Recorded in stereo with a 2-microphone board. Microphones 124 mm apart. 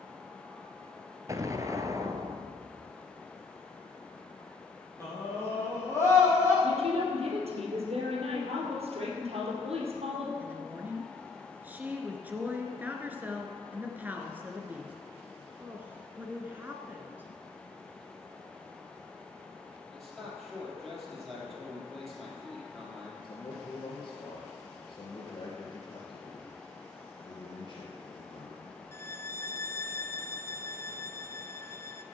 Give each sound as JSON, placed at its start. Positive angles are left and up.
{"t": 1.3, "sound": "an explosion", "side_deg": -30, "distance_m": 0.7}
{"t": 5.0, "sound": "a scream", "side_deg": 20, "distance_m": 3.5}
{"t": 6.6, "sound": "a woman speaking", "side_deg": -60, "distance_m": 3.5}
{"t": 10.4, "sound": "a woman speaking", "side_deg": -15, "distance_m": 1.4}
{"t": 15.6, "sound": "a woman speaking", "side_deg": -15, "distance_m": 1.1}
{"t": 19.9, "sound": "a man speaking", "side_deg": 0, "distance_m": 4.0}
{"t": 23.2, "sound": "a man speaking", "side_deg": 35, "distance_m": 2.5}
{"t": 28.9, "sound": "a violin", "side_deg": 25, "distance_m": 0.6}